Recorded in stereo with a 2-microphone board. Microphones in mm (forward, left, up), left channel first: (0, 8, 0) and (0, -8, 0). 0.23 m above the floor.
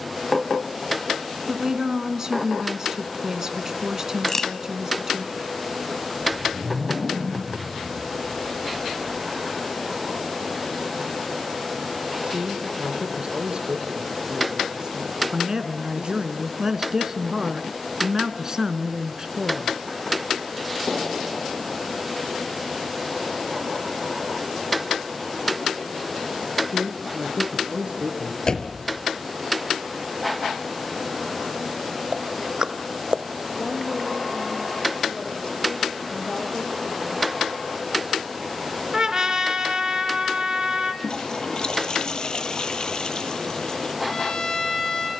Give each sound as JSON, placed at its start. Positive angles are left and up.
{"t": 1.5, "sound": "a woman speaking", "side_deg": -35, "distance_m": 2.5}
{"t": 4.2, "sound": "a crack", "side_deg": 20, "distance_m": 1.5}
{"t": 6.2, "sound": "a whoosh", "side_deg": 10, "distance_m": 5.5}
{"t": 12.2, "sound": "a man speaking", "side_deg": -60, "distance_m": 7.0}
{"t": 15.3, "sound": "a man speaking", "side_deg": -40, "distance_m": 2.5}
{"t": 20.9, "sound": "an explosion", "side_deg": 20, "distance_m": 1.2}
{"t": 26.6, "sound": "a man speaking", "side_deg": -55, "distance_m": 5.0}
{"t": 28.5, "sound": "a door slam", "side_deg": 30, "distance_m": 3.0}
{"t": 32.1, "sound": "ticking", "side_deg": -60, "distance_m": 0.5}
{"t": 33.5, "sound": "a woman speaking", "side_deg": 75, "distance_m": 5.5}
{"t": 38.9, "sound": "a trumpet", "side_deg": -30, "distance_m": 3.5}
{"t": 41.0, "sound": "a toilet flushing", "side_deg": 40, "distance_m": 1.0}
{"t": 44.0, "sound": "a violin", "side_deg": 55, "distance_m": 8.5}